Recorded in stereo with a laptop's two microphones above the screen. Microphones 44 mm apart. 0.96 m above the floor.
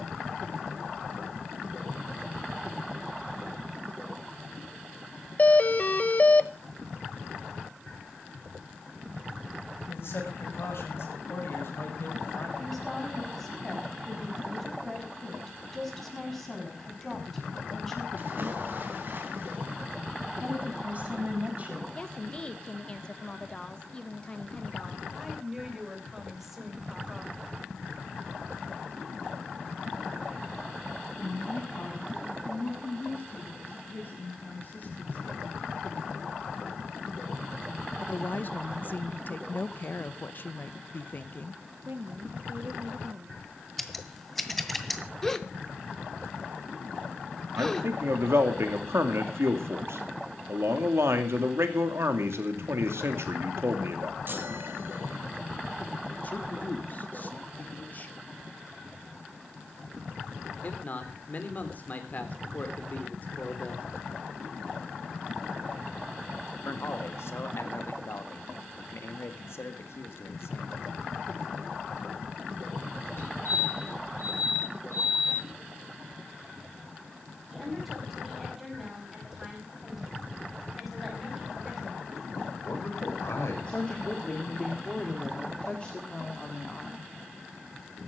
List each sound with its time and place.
5.4 s a doorbell: 40° left (ahead or behind), 0.8 m
9.9 s a man speaking: 65° left (ahead or behind), 6 m
12.6 s a woman speaking: 10° left (ahead or behind), 6.5 m
18.2 s a splash: 45° right (ahead or behind), 4.5 m
20.4 s a woman speaking: 30° right (ahead or behind), 9 m
21.9 s a woman speaking: 20° left (ahead or behind), 1.1 m
25.1 s a woman speaking: 5° right (ahead or behind), 4 m
31.2 s a woman speaking: 50° left (ahead or behind), 9 m
38.0 s a woman speaking: 45° left (ahead or behind), 0.7 m
41.9 s a woman speaking: 50° right (ahead or behind), 1.6 m
43.8 s scissors: 5° left (ahead or behind), 2 m
45.2 s a gasp: 10° left (ahead or behind), 0.9 m
47.6 s a man speaking: 70° right (ahead or behind), 2.5 m
54.3 s a chime: 50° right (ahead or behind), 2.5 m
56.2 s a man speaking: 40° left (ahead or behind), 1.9 m
60.6 s a man speaking: 40° left (ahead or behind), 3.5 m
66.7 s a man speaking: 70° left (ahead or behind), 1.7 m
73.2 s a fire alarm: 60° left (ahead or behind), 8 m
77.5 s a woman speaking: 5° right (ahead or behind), 6 m
82.3 s a man speaking: 85° left, 5 m
83.7 s a woman speaking: 25° left (ahead or behind), 2.0 m